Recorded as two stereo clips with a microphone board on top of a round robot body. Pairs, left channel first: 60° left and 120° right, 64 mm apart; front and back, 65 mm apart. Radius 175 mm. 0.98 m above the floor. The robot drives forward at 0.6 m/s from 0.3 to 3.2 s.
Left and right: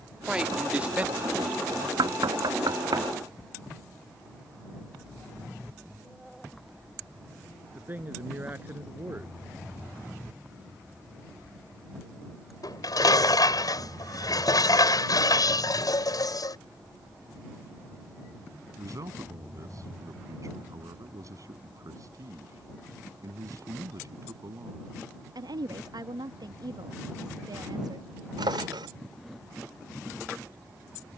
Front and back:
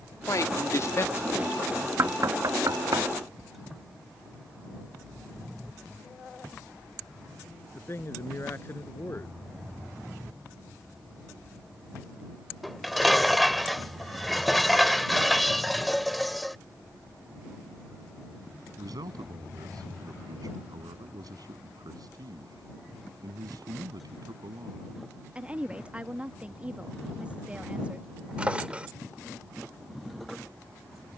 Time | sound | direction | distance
0.3 | a man speaking | 40° right | ?
2.0 | knocking | 135° right | ?
7.8 | a man speaking | 55° right | ?
12.6 | dishes clattering | 90° left | ?
18.8 | a man speaking | 155° right | ?
25.4 | a woman speaking | 110° right | ?
28.4 | a drawer | 110° right | ?